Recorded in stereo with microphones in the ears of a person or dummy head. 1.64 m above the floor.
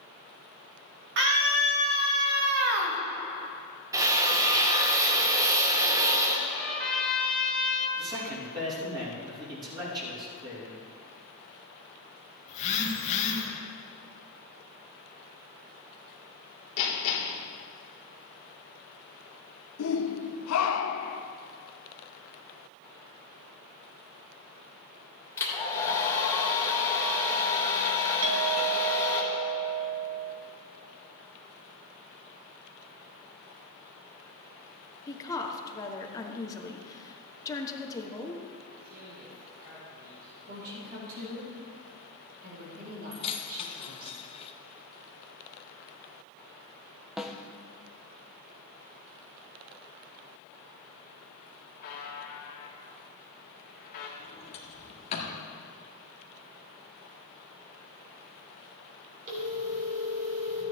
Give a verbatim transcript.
The second bears the name of the intellectualist theory. He coughed rather uneasily, turned to the table. Won't you come too? And with any love, she comes.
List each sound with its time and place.
1.2 s a scream: 65° right (ahead or behind), 3 m
3.9 s a drill: 15° right (ahead or behind), 1.3 m
6.5 s a trumpet: 5° left (ahead or behind), 1.6 m
8.0 s a man speaking: 20° right (ahead or behind), 4.5 m
12.5 s a phone buzzing: 40° left (ahead or behind), 1.7 m
16.8 s hammering: 80° left, 2.0 m
19.8 s a shout: 75° left (ahead or behind), 0.7 m
25.4 s a hair dryer: 15° left (ahead or behind), 3 m
28.2 s a doorbell: 80° right, 1.6 m
35.1 s a woman speaking: 20° left (ahead or behind), 1.1 m
38.8 s a man speaking: 50° right (ahead or behind), 4 m
40.5 s a woman speaking: 45° right (ahead or behind), 4 m
43.1 s keys jangling: 30° left (ahead or behind), 0.9 m
47.2 s a snare drum: centre (ahead or behind), 0.7 m
51.8 s a buzzer: 45° left (ahead or behind), 1.9 m
54.2 s a sliding door: 40° left (ahead or behind), 1.6 m
59.3 s a phone ringing: 40° right (ahead or behind), 4 m